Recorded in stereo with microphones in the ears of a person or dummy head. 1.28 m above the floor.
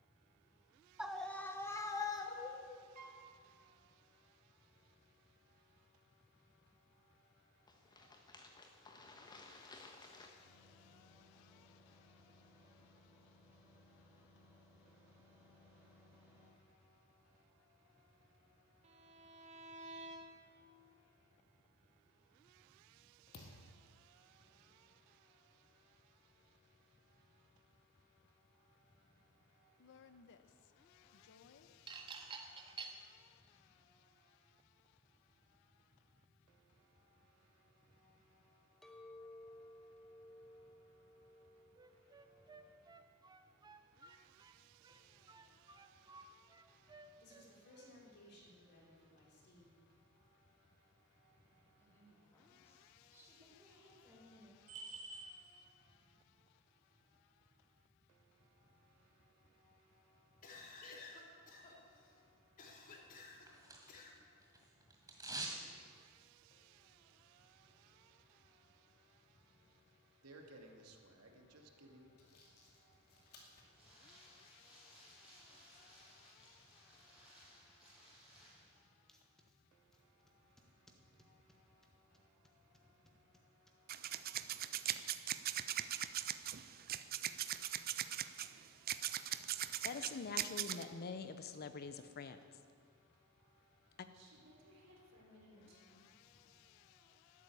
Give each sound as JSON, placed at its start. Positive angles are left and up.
{"t": 1.0, "sound": "a scream", "side_deg": -5, "distance_m": 0.9}
{"t": 3.0, "sound": "a piano", "side_deg": -45, "distance_m": 2.5}
{"t": 7.7, "sound": "a rattle", "side_deg": 25, "distance_m": 1.4}
{"t": 10.4, "sound": "a microwave", "side_deg": -10, "distance_m": 4.0}
{"t": 18.8, "sound": "a violin", "side_deg": -35, "distance_m": 1.0}
{"t": 23.3, "sound": "a thud", "side_deg": 55, "distance_m": 2.0}
{"t": 29.8, "sound": "a woman speaking", "side_deg": 65, "distance_m": 0.8}
{"t": 31.9, "sound": "dishes clattering", "side_deg": -25, "distance_m": 1.4}
{"t": 38.8, "sound": "a clink", "side_deg": 5, "distance_m": 0.8}
{"t": 41.8, "sound": "a flute", "side_deg": -20, "distance_m": 0.7}
{"t": 47.2, "sound": "a woman speaking", "side_deg": 60, "distance_m": 4.0}
{"t": 51.8, "sound": "a woman speaking", "side_deg": 10, "distance_m": 3.5}
{"t": 53.1, "sound": "a woman speaking", "side_deg": -10, "distance_m": 4.5}
{"t": 54.7, "sound": "a bell", "side_deg": -40, "distance_m": 3.0}
{"t": 60.4, "sound": "a cough", "side_deg": 45, "distance_m": 4.0}
{"t": 63.5, "sound": "tearing paper", "side_deg": -15, "distance_m": 1.9}
{"t": 70.2, "sound": "a man speaking", "side_deg": -85, "distance_m": 2.0}
{"t": 72.2, "sound": "sawing", "side_deg": 55, "distance_m": 2.5}
{"t": 73.7, "sound": "crumpling", "side_deg": -5, "distance_m": 6.0}
{"t": 79.1, "sound": "tape being pulled", "side_deg": 0, "distance_m": 1.5}
{"t": 83.9, "sound": "scissors", "side_deg": -50, "distance_m": 0.5}
{"t": 89.8, "sound": "a woman speaking", "side_deg": 50, "distance_m": 0.9}
{"t": 94.1, "sound": "a woman speaking", "side_deg": -80, "distance_m": 4.5}